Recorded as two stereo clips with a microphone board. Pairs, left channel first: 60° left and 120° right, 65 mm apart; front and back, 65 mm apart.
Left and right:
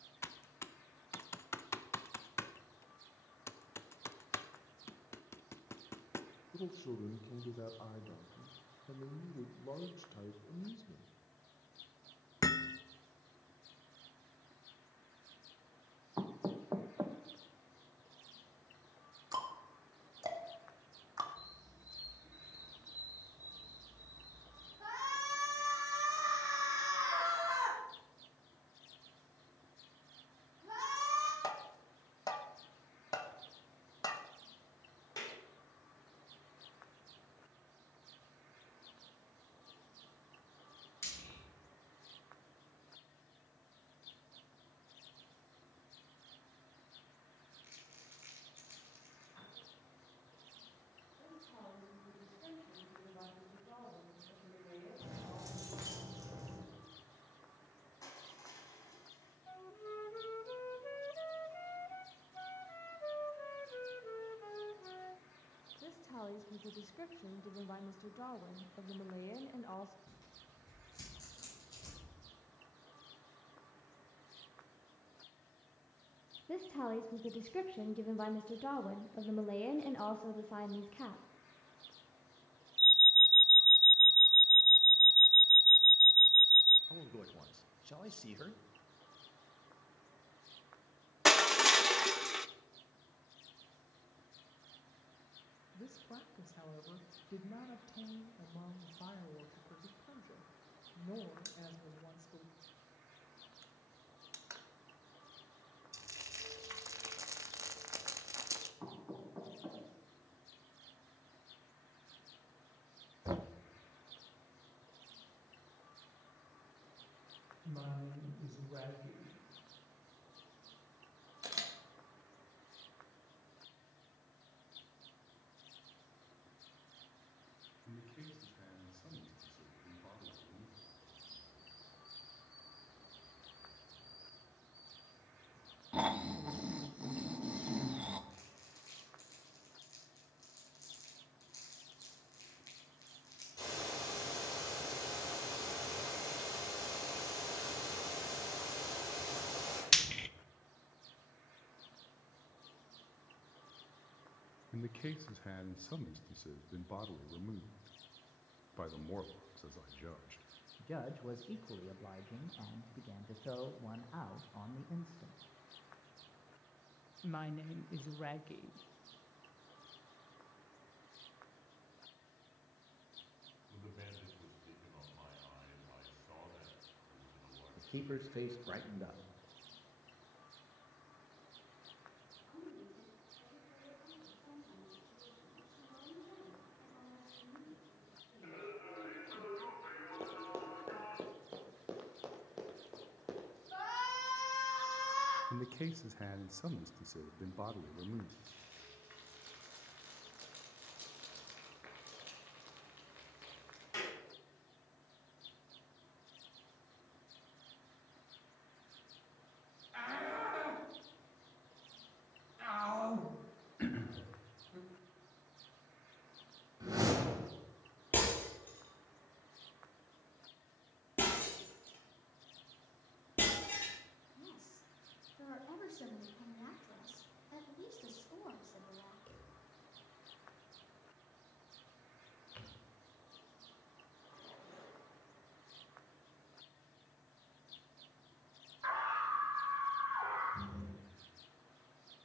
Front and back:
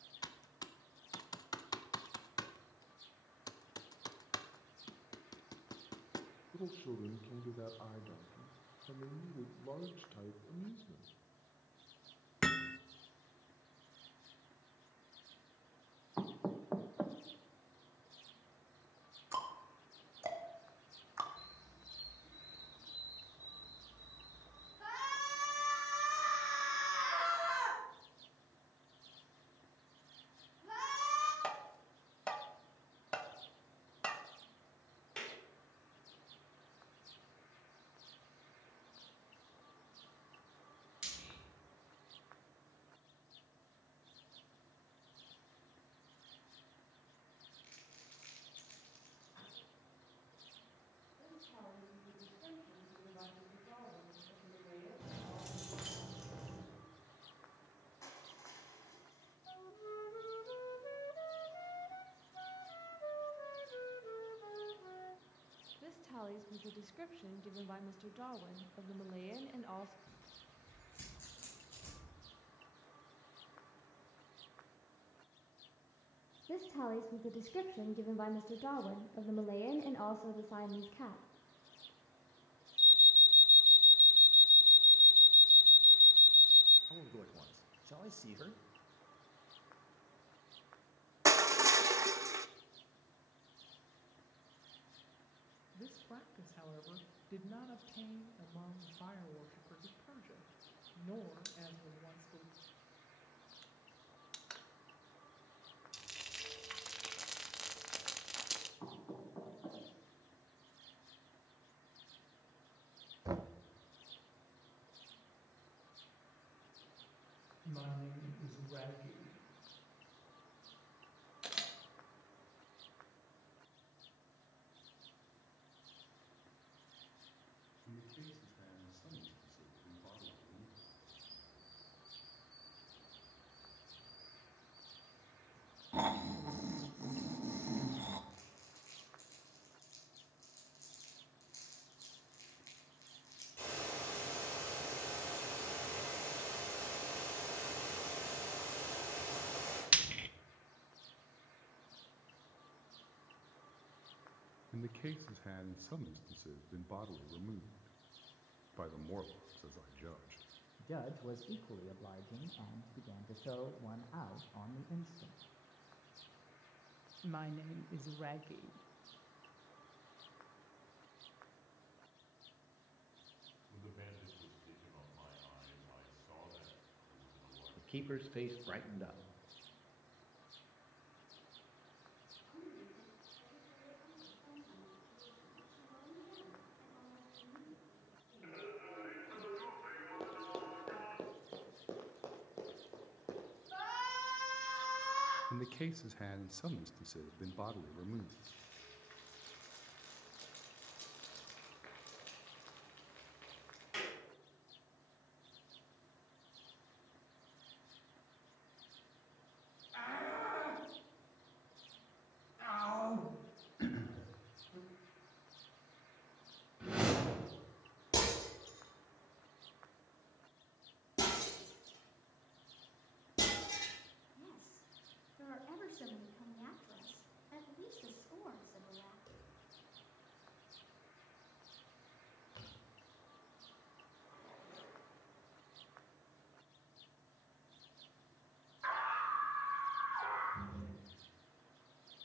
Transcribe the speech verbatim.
Little children can give out eye donkeys coming with large-type amusement. This card is the descriptions you would like it to follow. If you obey it, all will be well. This tallies with the description given by Mister Darwin of the Malayan and all... This tallies with the description given by Mister Darwin of the Malayan and also the Siamese cat. I will go at once. Shall I see her? This practice, however, did not obtain among the fire worshippers of Persia, nor, as was once the My name is Ragged. In the case of hand, some is considered bodily iniquity. In the case of hand, some instances been bodily removed, by the Morlocks as I judged. Judge was equally obliging and began to throw one out on the instant. My name is Ragged. When the bandage was taken off my eyes, I saw that I was in a large... The keeper's face brightened up. Unrelated, as if they were under some kind of situation, she voluntarily and almost immediately exclaimed, In the case's hand, in some instances, been bodily removed. Yes, there are ever so many coming after us. At least a score, said the rat.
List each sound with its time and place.
0.2 s typing on a keyboard: 15° left, 0.5 m
6.5 s a man speaking: 65° left, 1.1 m
12.4 s hammering: 80° left, 0.5 m
16.2 s knocking: 90° right, 0.8 m
19.3 s ticking: 130° right, 1.8 m
21.4 s a squeak: 30° left, 3 m
24.8 s a shout: 95° right, 3 m
31.4 s tapping: 75° left, 1.2 m
35.2 s a clap: 80° left, 4 m
41.0 s frying: 100° left, 6.5 m
47.6 s crumpling: 65° right, 3 m
49.4 s a piano: 35° left, 6.5 m
51.2 s a woman speaking: 60° left, 6 m
55.0 s keys jangling: 95° right, 3 m
58.0 s crushing: 35° left, 2.5 m
59.5 s a flute: 5° left, 0.6 m
65.8 s a woman speaking: 95° left, 1.0 m
70.1 s tearing paper: 60° left, 7 m
76.5 s a woman speaking: 5° right, 0.8 m
82.8 s an alarm: 15° right, 1.0 m
86.9 s a man speaking: 135° left, 0.8 m
91.2 s crushing: 155° left, 0.5 m
95.7 s a woman speaking: 70° left, 1.3 m
101.5 s a pop: 80° right, 1.0 m
105.9 s frying: 95° right, 0.8 m
108.8 s knocking: 50° right, 6 m
113.2 s knocking: 150° right, 0.6 m
117.6 s a woman speaking: 100° right, 4.5 m
121.4 s a camera shutter: 100° right, 1.8 m
127.8 s a man speaking: 20° right, 2 m
130.8 s a squeak: 85° left, 8 m
135.9 s snoring: 175° right, 0.8 m
138.3 s crumpling: 40° left, 4.5 m
143.6 s a hiss: 60° left, 9.5 m
149.9 s frying: 140° left, 0.5 m
154.7 s a man speaking: 125° left, 0.6 m
160.8 s a man speaking: 10° right, 0.7 m
167.2 s a woman speaking: 130° left, 0.5 m
173.7 s a man speaking: 160° right, 3 m
177.8 s a man speaking: 110° right, 1.3 m
182.5 s a woman speaking: 60° left, 9.5 m
188.4 s singing: 80° left, 5 m
190.2 s running footsteps: 85° right, 2 m; by 193.6 s 30° right, 3.5 m
193.7 s a shout: 75° left, 7.5 m
195.5 s a man speaking: 80° right, 0.6 m
198.3 s frying: 60° right, 3.5 m
203.9 s a clap: 90° left, 6.5 m
209.9 s a shout: 45° right, 6 m
213.8 s throat clearing: straight ahead, 1.2 m
216.8 s a whoosh: 105° right, 2.5 m
218.1 s breaking glass: straight ahead, 5 m
224.4 s a woman speaking: 60° left, 2.0 m
229.3 s a drawer: 10° right, 2.5 m
234.2 s a splash: 60° left, 9 m
238.8 s a scream: 120° right, 4.5 m